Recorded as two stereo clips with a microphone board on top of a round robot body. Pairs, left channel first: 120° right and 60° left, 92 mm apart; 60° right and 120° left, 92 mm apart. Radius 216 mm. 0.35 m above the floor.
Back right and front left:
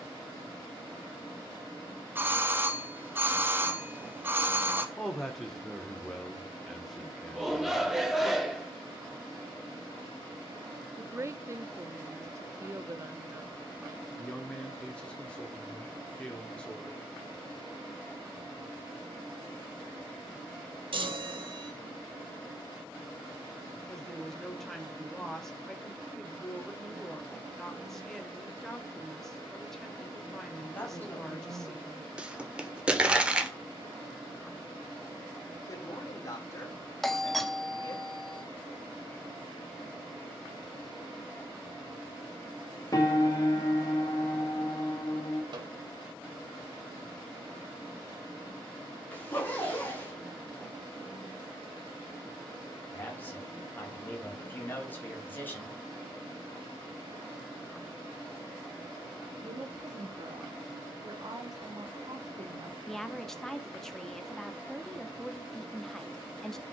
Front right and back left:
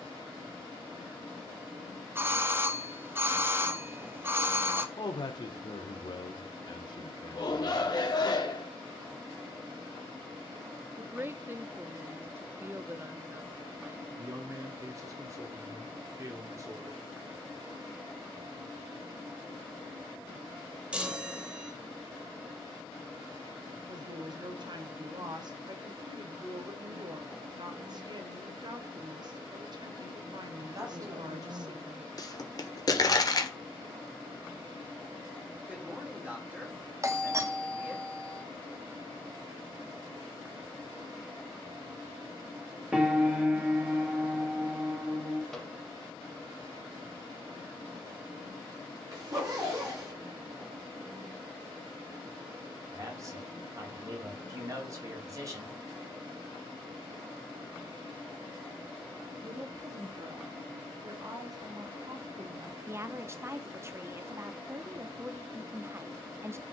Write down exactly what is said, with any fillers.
All that is very well, answered Candide. The great thing for me is to feel that I am happy. The young man gazes consolingly, feeling disordered. As there was no time to be lost, I concluded to go over to New York, notwithstanding the doubtfulness of attempting to find him as far as to see him. Good morning, Doctor, said the idiot. Perhaps if I could leave a few notes for your physician. Little peasant girl, your eyes are not half big enough. The average size of the tree is about thirty or forty feet in height, and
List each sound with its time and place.
2.1 s a doorbell: 90° left, 1.5 m
5.0 s a man speaking: 35° right, 1.3 m
7.3 s a shout: 25° right, 2.5 m
11.0 s a woman speaking: 80° left, 0.8 m
14.2 s a man speaking: 165° left, 1.9 m
20.9 s a chime: 40° left, 1.7 m
23.9 s a woman speaking: 155° left, 1.9 m
30.7 s a woman speaking: 170° left, 3.5 m
32.2 s a pop: 20° right, 1.7 m
35.7 s a man speaking: 165° right, 2.5 m
37.0 s a doorbell: 155° left, 1.5 m
42.9 s a piano: 165° right, 2.5 m
45.5 s a microwave: 25° left, 2 m
49.1 s a zipper: 170° left, 5.5 m
52.9 s a man speaking: 170° left, 3.5 m
59.4 s a woman speaking: 85° left, 2 m
62.9 s a woman speaking: 155° left, 1.1 m